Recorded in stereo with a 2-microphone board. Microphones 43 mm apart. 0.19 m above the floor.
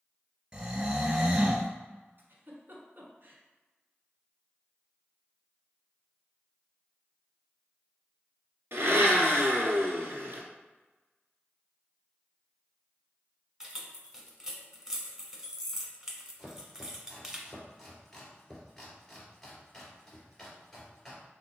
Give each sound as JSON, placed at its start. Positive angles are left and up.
{"t": 0.5, "sound": "snoring", "side_deg": -20, "distance_m": 1.6}
{"t": 2.2, "sound": "a giggle", "side_deg": -50, "distance_m": 1.4}
{"t": 8.7, "sound": "a blender", "side_deg": -60, "distance_m": 1.5}
{"t": 13.6, "sound": "keys jangling", "side_deg": -10, "distance_m": 0.9}
{"t": 16.4, "sound": "chopping", "side_deg": 10, "distance_m": 1.9}